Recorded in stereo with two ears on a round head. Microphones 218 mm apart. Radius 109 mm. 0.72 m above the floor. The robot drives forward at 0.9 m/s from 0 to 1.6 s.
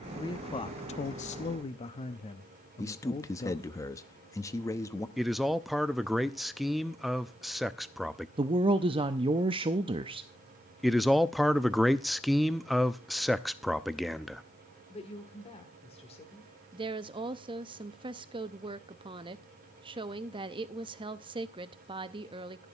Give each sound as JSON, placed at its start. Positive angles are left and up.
{"t": 0.1, "sound": "a man speaking", "side_deg": 15, "distance_m": 1.1}
{"t": 2.8, "sound": "a man speaking", "side_deg": 15, "distance_m": 0.9}
{"t": 5.2, "sound": "a man speaking", "side_deg": 0, "distance_m": 0.5}
{"t": 8.4, "sound": "a man speaking", "side_deg": -20, "distance_m": 0.6}
{"t": 10.8, "sound": "a man speaking", "side_deg": 0, "distance_m": 0.5}
{"t": 14.9, "sound": "a woman speaking", "side_deg": 25, "distance_m": 1.8}
{"t": 16.7, "sound": "a woman speaking", "side_deg": -20, "distance_m": 0.6}